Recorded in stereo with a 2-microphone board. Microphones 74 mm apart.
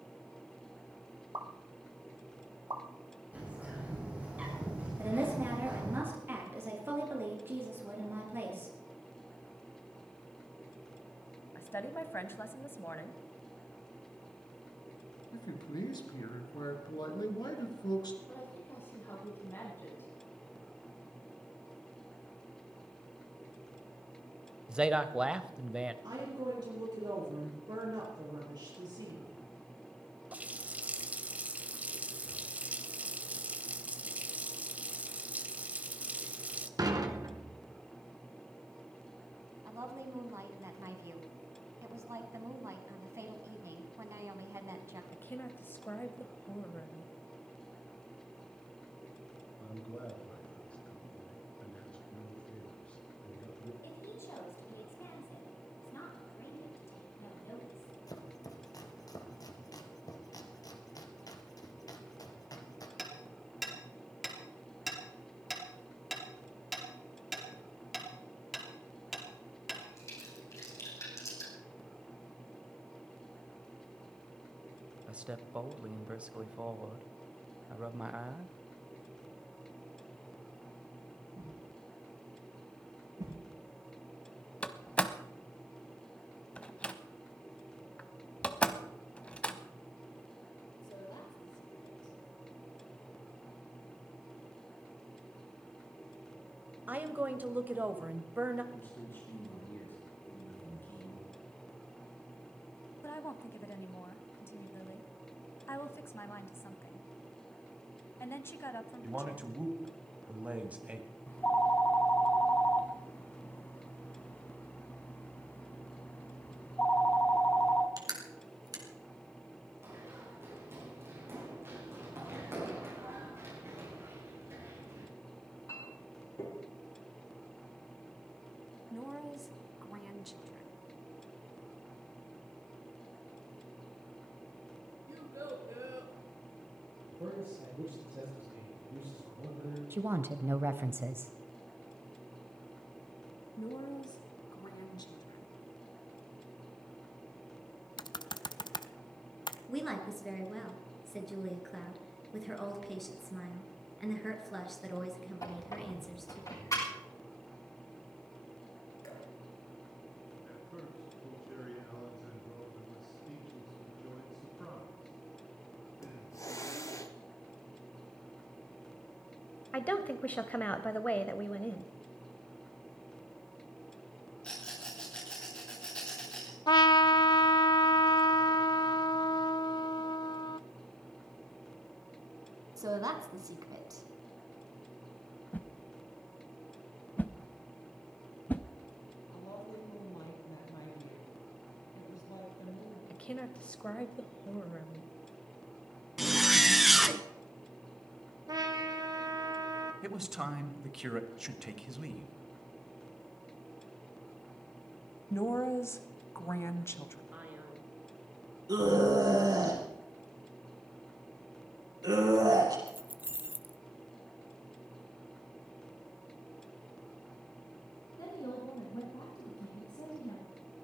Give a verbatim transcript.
But in this matter, I must act as I fully believe Jesus would in my place. I studied my French lesson this morning. If you please, Peter inquired politely, why do folks... But I think I see how we can manage it. Zadok laughed and vanished. I am going to look it over and burn up the rubbish this evening. A lovely moonlight met my view. It was like the moonlight on the fatal evening when Naomi had met Jeff. I cannot describe the horror of it. I'm glad my friends told me and asked no favors. If he chose to be expansive, it's not crazy to take no notice. I stepped boldly and briskly forward. I rubbed my eye. I am going to look it over and burn up. But I won't think of it anymore, continued Lily. I will fix my mind to something. And then she got up from her chair. She wanted to whoop. Her legs ached. Nora's grandchildren. She wanted no references. Nora's grandchildren. We like this very well, said Julia Cloud, with her old patient smile, and the hurt flush that always accompanied her answers to her. I don't think we shall come out by the way that we went in. So that's the secret. I cannot describe the horror of it. It was time the curate should take his leave. Nora's grandchildren. Ugh. Ugh.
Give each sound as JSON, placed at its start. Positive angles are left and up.
{"t": 1.3, "sound": "a pop", "side_deg": -85, "distance_m": 2.5}
{"t": 3.3, "sound": "a bird", "side_deg": -20, "distance_m": 8.5}
{"t": 5.0, "sound": "a woman speaking", "side_deg": -30, "distance_m": 5.5}
{"t": 11.6, "sound": "a woman speaking", "side_deg": 30, "distance_m": 1.6}
{"t": 15.3, "sound": "a man speaking", "side_deg": 70, "distance_m": 3.5}
{"t": 18.3, "sound": "a woman speaking", "side_deg": 30, "distance_m": 9.0}
{"t": 24.7, "sound": "a man speaking", "side_deg": -10, "distance_m": 0.9}
{"t": 26.0, "sound": "a woman speaking", "side_deg": -70, "distance_m": 6.5}
{"t": 30.3, "sound": "a running tap", "side_deg": -20, "distance_m": 0.9}
{"t": 36.8, "sound": "dishes clattering", "side_deg": -55, "distance_m": 2.0}
{"t": 39.6, "sound": "a woman speaking", "side_deg": -40, "distance_m": 2.5}
{"t": 45.1, "sound": "a woman speaking", "side_deg": 30, "distance_m": 1.3}
{"t": 49.6, "sound": "a man speaking", "side_deg": 20, "distance_m": 4.0}
{"t": 53.8, "sound": "a woman speaking", "side_deg": 40, "distance_m": 6.5}
{"t": 58.1, "sound": "chopping", "side_deg": 55, "distance_m": 2.0}
{"t": 63.0, "sound": "hammering", "side_deg": 0, "distance_m": 4.5}
{"t": 69.8, "sound": "a crack", "side_deg": 45, "distance_m": 6.5}
{"t": 75.1, "sound": "a man speaking", "side_deg": -15, "distance_m": 1.0}
{"t": 81.4, "sound": "a whoosh", "side_deg": -70, "distance_m": 9.5}
{"t": 84.6, "sound": "a door slam", "side_deg": 15, "distance_m": 1.1}
{"t": 90.8, "sound": "a woman speaking", "side_deg": 70, "distance_m": 6.0}
{"t": 96.9, "sound": "a woman speaking", "side_deg": -25, "distance_m": 1.6}
{"t": 98.7, "sound": "a man speaking", "side_deg": 30, "distance_m": 7.5}
{"t": 103.0, "sound": "a woman speaking", "side_deg": 35, "distance_m": 1.4}
{"t": 109.0, "sound": "a man speaking", "side_deg": -20, "distance_m": 2.0}
{"t": 111.3, "sound": "a phone ringing", "side_deg": 25, "distance_m": 1.7}
{"t": 118.0, "sound": "crushing", "side_deg": -60, "distance_m": 3.0}
{"t": 119.8, "sound": "running footsteps", "side_deg": -35, "distance_m": 9.0}
{"t": 125.4, "sound": "a clink", "side_deg": 45, "distance_m": 4.5}
{"t": 128.9, "sound": "a woman speaking", "side_deg": 0, "distance_m": 1.7}
{"t": 135.1, "sound": "a child speaking", "side_deg": -40, "distance_m": 4.0}
{"t": 137.0, "sound": "a man speaking", "side_deg": -30, "distance_m": 7.5}
{"t": 139.9, "sound": "a woman speaking", "side_deg": -30, "distance_m": 1.1}
{"t": 143.6, "sound": "a woman speaking", "side_deg": 65, "distance_m": 3.0}
{"t": 148.0, "sound": "typing on a keyboard", "side_deg": 85, "distance_m": 0.6}
{"t": 149.7, "sound": "a woman speaking", "side_deg": 5, "distance_m": 3.5}
{"t": 155.4, "sound": "a squeak", "side_deg": 50, "distance_m": 6.0}
{"t": 159.0, "sound": "dripping", "side_deg": 55, "distance_m": 6.0}
{"t": 160.4, "sound": "a man speaking", "side_deg": 5, "distance_m": 3.0}
{"t": 166.0, "sound": "a hiss", "side_deg": 45, "distance_m": 1.4}
{"t": 169.7, "sound": "a woman speaking", "side_deg": 20, "distance_m": 1.0}
{"t": 174.4, "sound": "a rattle", "side_deg": 15, "distance_m": 7.0}
{"t": 176.7, "sound": "a trumpet", "side_deg": 80, "distance_m": 0.5}
{"t": 182.8, "sound": "a woman speaking", "side_deg": -55, "distance_m": 2.0}
{"t": 185.5, "sound": "a whoosh", "side_deg": 25, "distance_m": 0.7}
{"t": 189.3, "sound": "a woman speaking", "side_deg": 60, "distance_m": 6.5}
{"t": 193.1, "sound": "a woman speaking", "side_deg": 15, "distance_m": 1.3}
{"t": 196.2, "sound": "a zipper", "side_deg": -5, "distance_m": 1.1}
{"t": 198.5, "sound": "a trumpet", "side_deg": -60, "distance_m": 1.7}
{"t": 200.0, "sound": "a man speaking", "side_deg": -5, "distance_m": 1.4}
{"t": 205.3, "sound": "a woman speaking", "side_deg": 35, "distance_m": 1.4}
{"t": 207.3, "sound": "a man speaking", "side_deg": -25, "distance_m": 4.0}
{"t": 208.7, "sound": "a scream", "side_deg": -65, "distance_m": 7.5}
{"t": 212.9, "sound": "keys jangling", "side_deg": -25, "distance_m": 0.7}
{"t": 218.2, "sound": "a woman speaking", "side_deg": 65, "distance_m": 4.0}